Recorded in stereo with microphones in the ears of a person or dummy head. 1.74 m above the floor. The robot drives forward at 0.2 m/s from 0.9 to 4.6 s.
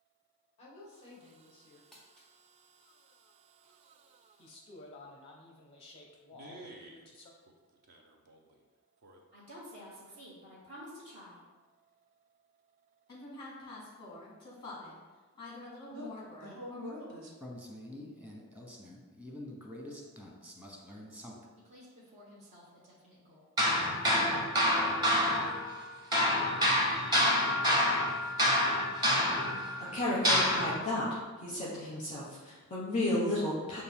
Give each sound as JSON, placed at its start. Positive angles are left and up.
{"t": 0.6, "sound": "a woman speaking", "side_deg": 40, "distance_m": 1.5}
{"t": 1.9, "sound": "crumpling", "side_deg": 5, "distance_m": 1.0}
{"t": 4.4, "sound": "a man speaking", "side_deg": 40, "distance_m": 0.7}
{"t": 6.3, "sound": "a man speaking", "side_deg": -65, "distance_m": 0.7}
{"t": 9.3, "sound": "a woman speaking", "side_deg": -35, "distance_m": 1.3}
{"t": 13.1, "sound": "a woman speaking", "side_deg": 25, "distance_m": 1.5}
{"t": 15.9, "sound": "a woman speaking", "side_deg": -85, "distance_m": 1.3}
{"t": 17.4, "sound": "a man speaking", "side_deg": -10, "distance_m": 0.8}
{"t": 21.6, "sound": "a woman speaking", "side_deg": -40, "distance_m": 0.9}
{"t": 23.6, "sound": "hammering", "side_deg": -25, "distance_m": 0.9}
{"t": 29.8, "sound": "a woman speaking", "side_deg": 40, "distance_m": 2.0}